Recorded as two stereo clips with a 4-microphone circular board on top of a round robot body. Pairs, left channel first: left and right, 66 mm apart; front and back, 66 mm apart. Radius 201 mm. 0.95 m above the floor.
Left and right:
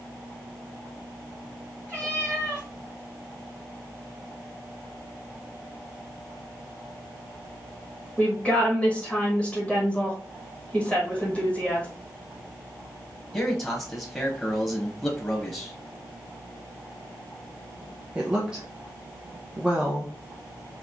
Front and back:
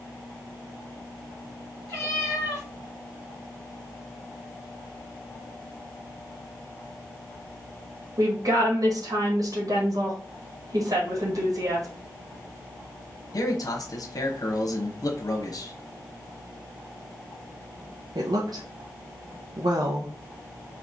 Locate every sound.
1.9 s a cat meowing: 165° left, 0.8 m
8.2 s a woman speaking: 165° left, 1.9 m
13.3 s a man speaking: 20° left, 1.2 m
18.1 s a woman speaking: 170° right, 0.7 m